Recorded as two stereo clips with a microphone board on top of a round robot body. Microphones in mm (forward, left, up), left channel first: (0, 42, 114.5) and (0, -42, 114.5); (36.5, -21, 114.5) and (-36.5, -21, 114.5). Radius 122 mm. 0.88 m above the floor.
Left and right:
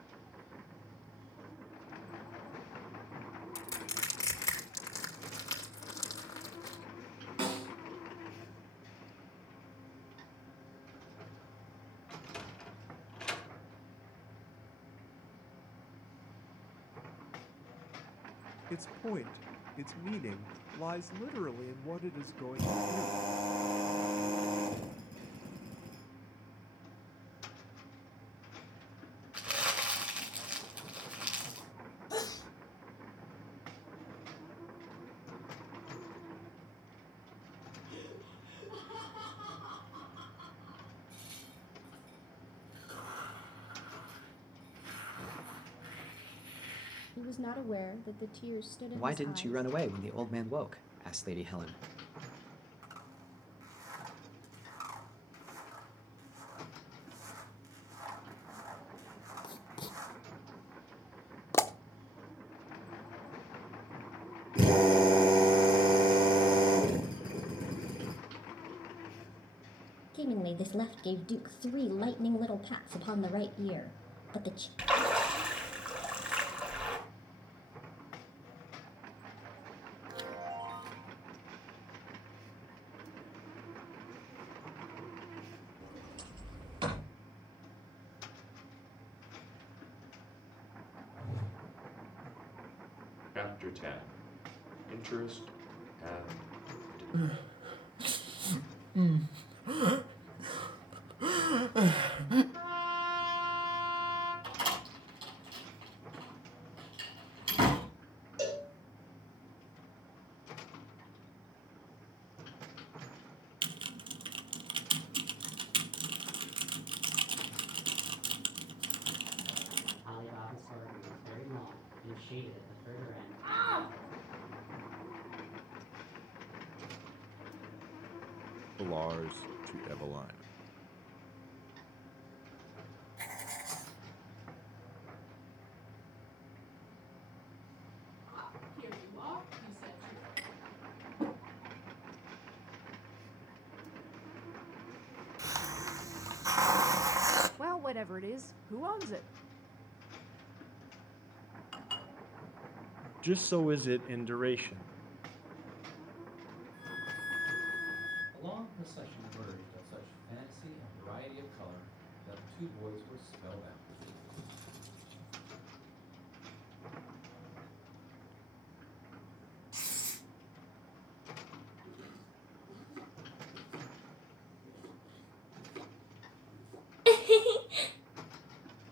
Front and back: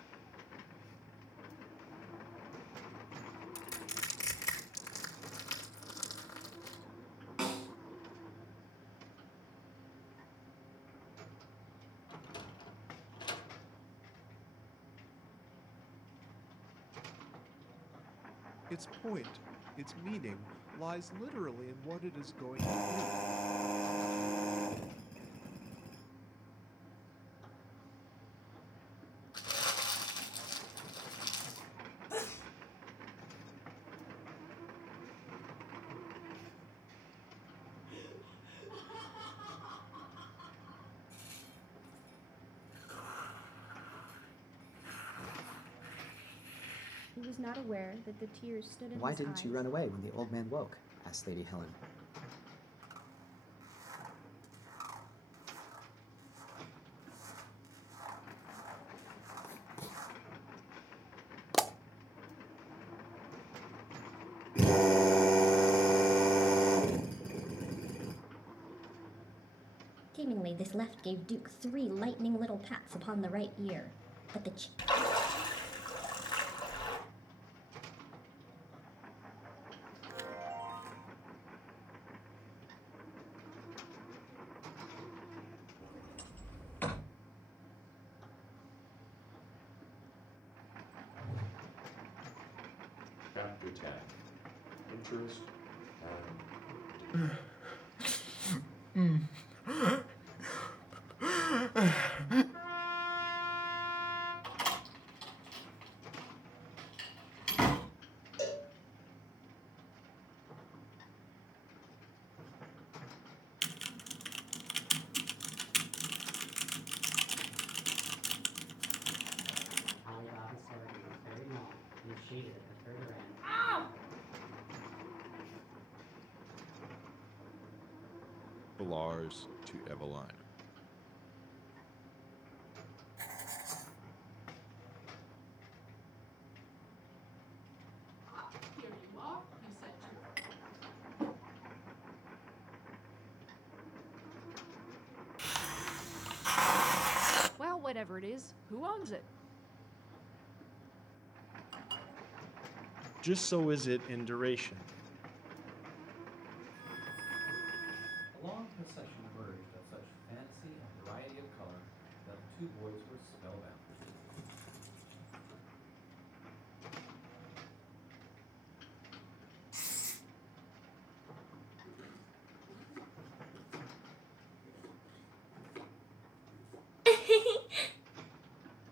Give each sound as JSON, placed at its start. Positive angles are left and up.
{"t": 3.5, "sound": "crushing", "azimuth_deg": 40, "distance_m": 3.0}
{"t": 7.4, "sound": "a snare drum", "azimuth_deg": -100, "distance_m": 7.5}
{"t": 12.1, "sound": "a sliding door", "azimuth_deg": 5, "distance_m": 1.0}
{"t": 18.7, "sound": "a man speaking", "azimuth_deg": 85, "distance_m": 0.7}
{"t": 22.6, "sound": "a drill", "azimuth_deg": -75, "distance_m": 6.0}
{"t": 29.3, "sound": "crumpling", "azimuth_deg": -15, "distance_m": 2.5}
{"t": 32.1, "sound": "a sneeze", "azimuth_deg": 50, "distance_m": 1.4}
{"t": 37.9, "sound": "laughter", "azimuth_deg": -60, "distance_m": 9.0}
{"t": 41.1, "sound": "a crack", "azimuth_deg": -55, "distance_m": 8.0}
{"t": 47.2, "sound": "a woman speaking", "azimuth_deg": 105, "distance_m": 0.7}
{"t": 48.9, "sound": "a man speaking", "azimuth_deg": -10, "distance_m": 0.8}
{"t": 52.8, "sound": "a zipper", "azimuth_deg": -140, "distance_m": 3.0}
{"t": 59.4, "sound": "writing", "azimuth_deg": 60, "distance_m": 1.1}
{"t": 61.5, "sound": "a pop", "azimuth_deg": 90, "distance_m": 1.0}
{"t": 64.5, "sound": "a drill", "azimuth_deg": -70, "distance_m": 9.5}
{"t": 70.1, "sound": "a woman speaking", "azimuth_deg": 80, "distance_m": 1.1}
{"t": 74.8, "sound": "a splash", "azimuth_deg": -15, "distance_m": 4.5}
{"t": 80.1, "sound": "a chime", "azimuth_deg": -130, "distance_m": 0.8}
{"t": 85.8, "sound": "a sliding door", "azimuth_deg": -65, "distance_m": 4.5}
{"t": 91.2, "sound": "a whoosh", "azimuth_deg": 35, "distance_m": 1.6}
{"t": 93.3, "sound": "a man speaking", "azimuth_deg": -10, "distance_m": 3.5}
{"t": 97.1, "sound": "crying", "azimuth_deg": -80, "distance_m": 0.8}
{"t": 102.5, "sound": "a trumpet", "azimuth_deg": -55, "distance_m": 3.5}
{"t": 104.4, "sound": "a door slam", "azimuth_deg": -80, "distance_m": 7.0}
{"t": 108.4, "sound": "a cowbell", "azimuth_deg": -45, "distance_m": 5.0}
{"t": 113.6, "sound": "typing on a keyboard", "azimuth_deg": -90, "distance_m": 0.9}
{"t": 120.0, "sound": "a man speaking", "azimuth_deg": -55, "distance_m": 7.0}
{"t": 123.4, "sound": "a shout", "azimuth_deg": -85, "distance_m": 1.4}
{"t": 128.8, "sound": "a man speaking", "azimuth_deg": -80, "distance_m": 0.6}
{"t": 133.2, "sound": "writing", "azimuth_deg": -135, "distance_m": 5.0}
{"t": 138.3, "sound": "a woman speaking", "azimuth_deg": -85, "distance_m": 8.5}
{"t": 140.4, "sound": "tapping", "azimuth_deg": -110, "distance_m": 5.5}
{"t": 145.4, "sound": "a hiss", "azimuth_deg": -95, "distance_m": 0.9}
{"t": 147.6, "sound": "a woman speaking", "azimuth_deg": -105, "distance_m": 0.6}
{"t": 151.7, "sound": "dishes clattering", "azimuth_deg": 170, "distance_m": 1.7}
{"t": 153.2, "sound": "a man speaking", "azimuth_deg": -75, "distance_m": 0.6}
{"t": 156.7, "sound": "a flute", "azimuth_deg": -60, "distance_m": 8.5}
{"t": 158.3, "sound": "a man speaking", "azimuth_deg": -65, "distance_m": 4.5}
{"t": 163.9, "sound": "crumpling", "azimuth_deg": -60, "distance_m": 3.0}
{"t": 169.7, "sound": "writing", "azimuth_deg": -45, "distance_m": 9.5}
{"t": 171.8, "sound": "chopping", "azimuth_deg": -60, "distance_m": 9.0}
{"t": 177.1, "sound": "a giggle", "azimuth_deg": -95, "distance_m": 0.6}